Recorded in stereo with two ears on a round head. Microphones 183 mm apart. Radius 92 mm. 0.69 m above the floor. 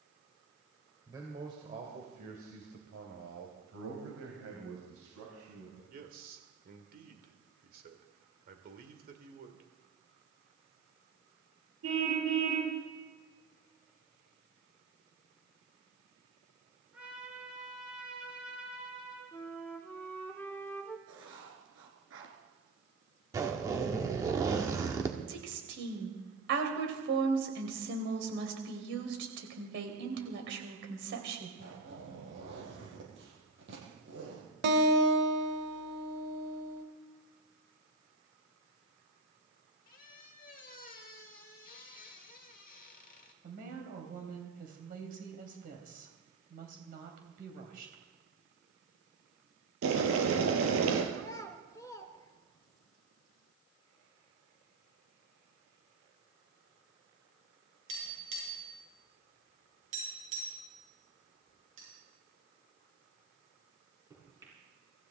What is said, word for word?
Then most awful fear seized upon all, for over their head was destruction within. Yes, indeed, he said. I believe that he would. sixteen. Outward forms and symbols must be used to convey intellectual conception. A man or woman as lazy as this must not be rushed.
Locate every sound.
1.1 s a man speaking: 15° right (ahead or behind), 2.5 m; by 5.8 s 85° right, 4.5 m
5.9 s a man speaking: 45° right (ahead or behind), 2.0 m
11.8 s a car horn: 80° right, 6.5 m
16.9 s a trumpet: 5° right (ahead or behind), 5.5 m
19.3 s a flute: 10° left (ahead or behind), 1.2 m
21.1 s writing: 65° right (ahead or behind), 3 m
23.3 s a zipper: 15° right (ahead or behind), 1.6 m
25.3 s a woman speaking: 60° right (ahead or behind), 3.5 m
31.6 s a zipper: 60° right (ahead or behind), 7.5 m
34.6 s a guitar: 55° right (ahead or behind), 1.9 m
39.9 s a squeak: 45° left (ahead or behind), 1.4 m
43.4 s a woman speaking: 45° right (ahead or behind), 3.5 m
49.8 s boiling: 75° right (ahead or behind), 3 m
51.1 s a child speaking: 15° left (ahead or behind), 1.7 m
57.9 s tapping: 35° right (ahead or behind), 7.5 m
64.1 s a microwave: 20° right (ahead or behind), 6.5 m